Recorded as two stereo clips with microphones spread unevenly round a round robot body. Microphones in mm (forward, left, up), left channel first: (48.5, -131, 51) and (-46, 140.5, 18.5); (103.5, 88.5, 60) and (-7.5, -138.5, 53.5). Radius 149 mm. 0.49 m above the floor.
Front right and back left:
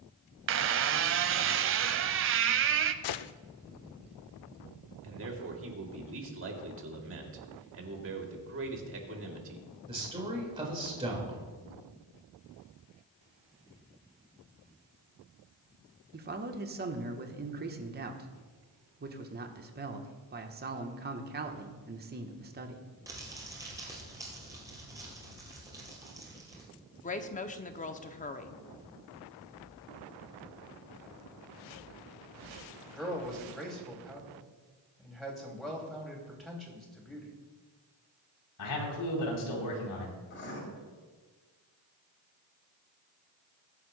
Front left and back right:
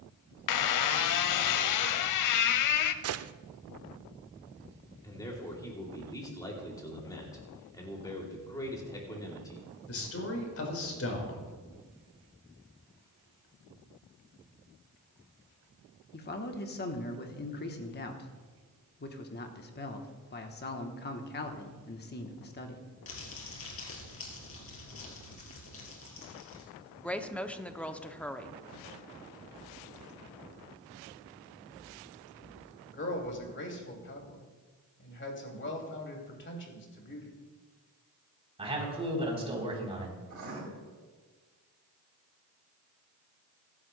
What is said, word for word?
and therefore he will be least likely to lament, and will bear with the greatest equanimity. The story of a stone. He followed his summoner with increasing doubt, which was not dispelled by a solemn comicality in the scene of the study. Grace motioned the girls to hurry. The girl was a graceful petal, and had some well-founded pretensions to beauty. I have a clue, but I'm still working on it.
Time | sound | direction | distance
0.5 | a squeak | 60° left | 0.6 m
3.0 | a gunshot | 85° right | 0.5 m
5.0 | a man speaking | 140° left | 2.5 m
9.9 | a man speaking | 40° left | 4 m
16.1 | a man speaking | 90° left | 1.3 m
23.1 | crumpling | 30° left | 3 m
27.0 | a woman speaking | 20° right | 0.9 m
32.9 | a man speaking | 20° left | 3 m
38.6 | a man speaking | 50° right | 4 m
40.3 | writing | 120° right | 4.5 m